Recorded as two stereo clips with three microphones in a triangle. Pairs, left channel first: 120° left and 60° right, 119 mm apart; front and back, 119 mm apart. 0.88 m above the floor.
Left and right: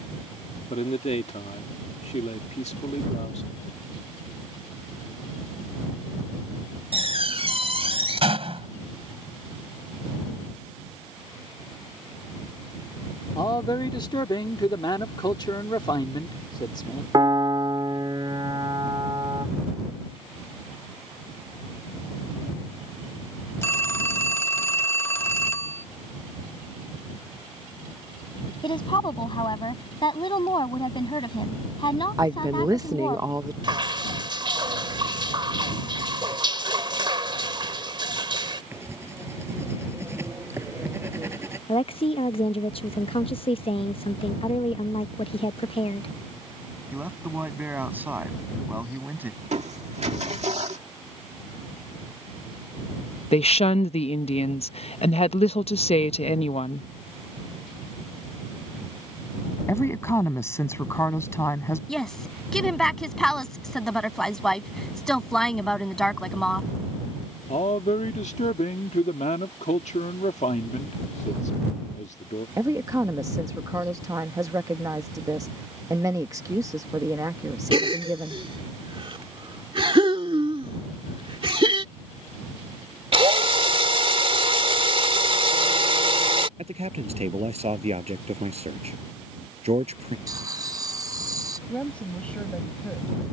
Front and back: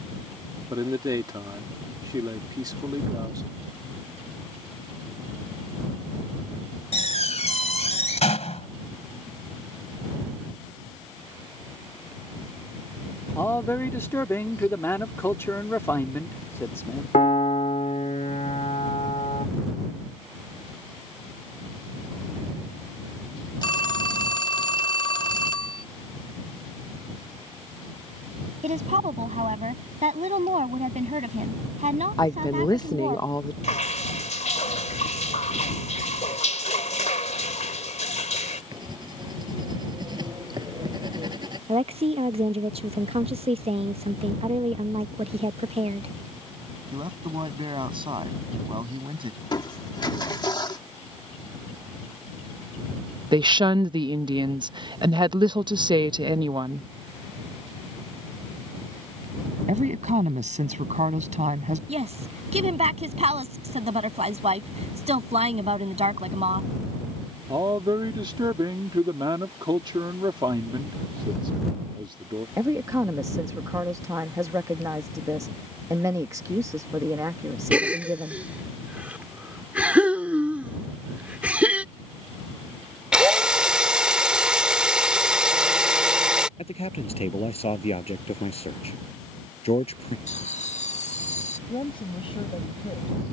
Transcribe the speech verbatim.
But in the daytime she lay peacefully browsing. "All very disturbing to the man of culture and refinement," said Smith. It is probable, however, that little more would have been heard of him, had not the I've South been African listening war all the time. Alexei Alexandrovich was unconsciously saying something utterly unlike what he had prepared. He left the white bear outside while he went it. They shunned the Indians and had little to say to anyone. Every economist since Ricardo's time has... "Yes, give him back his palace," said the butterfly's wife, still flying about in the dark like a moth. "All very disturbing to the man of culture and refinement," said Smith as the door. Every economist since Ricardo's time has recognized this, and many excuses for the inaccuracy have been given. At the captain's table, I saw the object of my search. George Prince. Remsen was sure that he could.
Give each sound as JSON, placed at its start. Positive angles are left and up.
{"t": 0.7, "sound": "a man speaking", "azimuth_deg": 125}
{"t": 6.9, "sound": "a door slam", "azimuth_deg": -25}
{"t": 13.3, "sound": "a man speaking", "azimuth_deg": 70}
{"t": 17.1, "sound": "a piano", "azimuth_deg": -10}
{"t": 23.6, "sound": "a phone ringing", "azimuth_deg": 50}
{"t": 28.6, "sound": "a woman speaking", "azimuth_deg": 170}
{"t": 32.2, "sound": "a woman speaking", "azimuth_deg": -25}
{"t": 33.6, "sound": "dripping", "azimuth_deg": -10}
{"t": 38.7, "sound": "writing", "azimuth_deg": -130}
{"t": 41.7, "sound": "a woman speaking", "azimuth_deg": 155}
{"t": 46.9, "sound": "a man speaking", "azimuth_deg": -135}
{"t": 49.4, "sound": "crushing", "azimuth_deg": -50}
{"t": 53.3, "sound": "a woman speaking", "azimuth_deg": 135}
{"t": 59.7, "sound": "a woman speaking", "azimuth_deg": -170}
{"t": 61.9, "sound": "a woman speaking", "azimuth_deg": -155}
{"t": 67.5, "sound": "a man speaking", "azimuth_deg": 130}
{"t": 72.6, "sound": "a woman speaking", "azimuth_deg": -120}
{"t": 77.7, "sound": "a gasp", "azimuth_deg": -100}
{"t": 83.1, "sound": "a drill", "azimuth_deg": -100}
{"t": 86.6, "sound": "a man speaking", "azimuth_deg": -30}
{"t": 90.3, "sound": "laughter", "azimuth_deg": 0}
{"t": 91.7, "sound": "a woman speaking", "azimuth_deg": 40}